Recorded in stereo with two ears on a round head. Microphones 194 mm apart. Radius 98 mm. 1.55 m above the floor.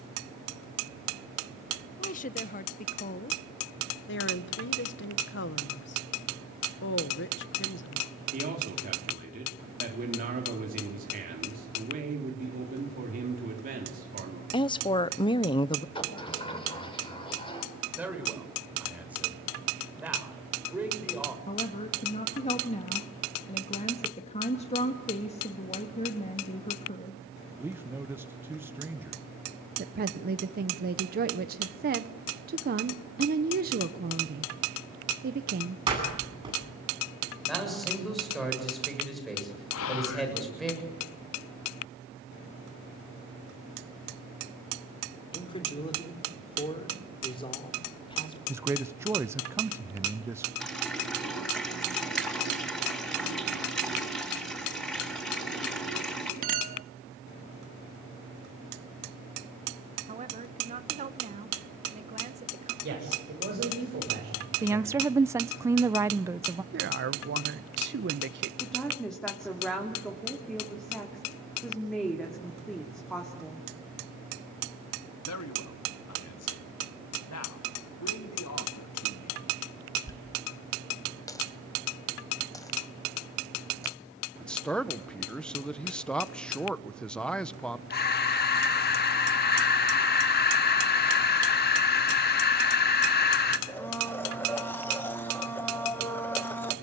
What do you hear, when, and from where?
2.0 s a woman speaking: 35° left (ahead or behind), 0.6 m
4.1 s a woman speaking: 60° left (ahead or behind), 1.5 m
8.3 s a man speaking: 40° right (ahead or behind), 4 m
14.5 s a woman speaking: 25° left (ahead or behind), 0.7 m
15.9 s a sliding door: 20° left (ahead or behind), 6.5 m
18.0 s a man speaking: 5° right (ahead or behind), 5.5 m
21.5 s a woman speaking: 30° left (ahead or behind), 2 m
27.6 s a man speaking: 10° right (ahead or behind), 1.3 m
29.8 s a woman speaking: 45° right (ahead or behind), 1.1 m
35.9 s a door slam: 20° right (ahead or behind), 10 m
37.5 s a man speaking: centre (ahead or behind), 7.5 m
39.7 s whispering: 70° left (ahead or behind), 0.5 m
45.3 s a man speaking: 25° left (ahead or behind), 4 m
48.5 s a man speaking: 10° right (ahead or behind), 0.8 m
50.6 s a running tap: centre (ahead or behind), 7.5 m
56.4 s a clink: 40° right (ahead or behind), 1.2 m
60.1 s a woman speaking: 30° right (ahead or behind), 1.7 m
62.8 s a man speaking: 50° right (ahead or behind), 8 m
64.6 s a woman speaking: 15° right (ahead or behind), 0.7 m
66.7 s a man speaking: 50° right (ahead or behind), 0.8 m
68.6 s a woman speaking: centre (ahead or behind), 3 m
75.3 s a man speaking: 75° left (ahead or behind), 2.5 m
80.1 s a dropped coin: 15° left (ahead or behind), 1.9 m
84.4 s a man speaking: 5° left (ahead or behind), 1.0 m
87.9 s breathing: 50° left (ahead or behind), 1.5 m
93.7 s a blender: 10° left (ahead or behind), 1.6 m